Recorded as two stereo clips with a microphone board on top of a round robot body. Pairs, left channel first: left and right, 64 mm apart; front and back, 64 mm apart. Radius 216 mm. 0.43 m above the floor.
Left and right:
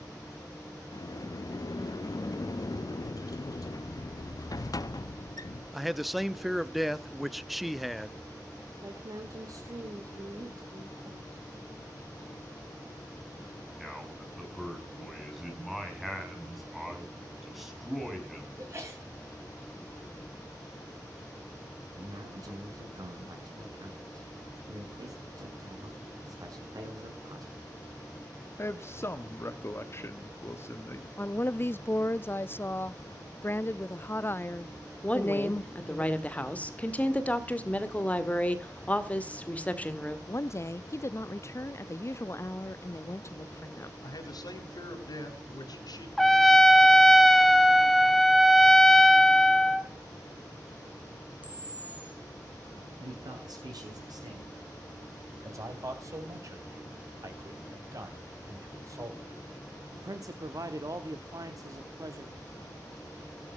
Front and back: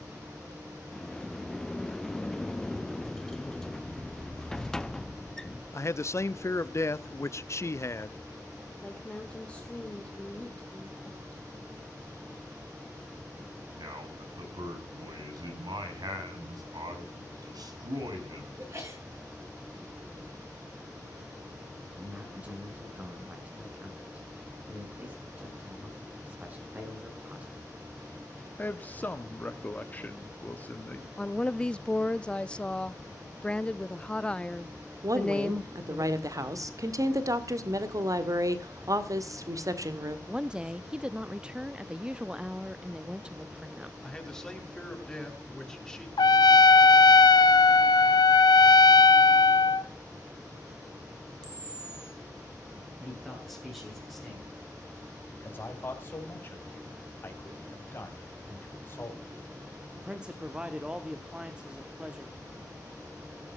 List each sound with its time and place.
0.9 s a sliding door: 80° left, 0.6 m
5.7 s a man speaking: straight ahead, 1.0 m
8.8 s a woman speaking: 70° right, 2.5 m
13.7 s a man speaking: 175° right, 7 m
18.6 s a sneeze: 135° right, 10 m
22.0 s a man speaking: 115° right, 6.5 m
28.6 s a man speaking: 55° left, 1.5 m
31.2 s a woman speaking: 65° left, 0.9 m
35.0 s a woman speaking: 155° left, 2 m
40.3 s a woman speaking: 110° left, 0.9 m
44.0 s a man speaking: 80° left, 4 m
46.2 s a trumpet: 5° left, 0.9 m
51.4 s a camera shutter: 160° right, 2 m
53.0 s a man speaking: 100° right, 6.5 m
55.3 s a man speaking: 55° right, 5 m
59.9 s a man speaking: 105° right, 1.4 m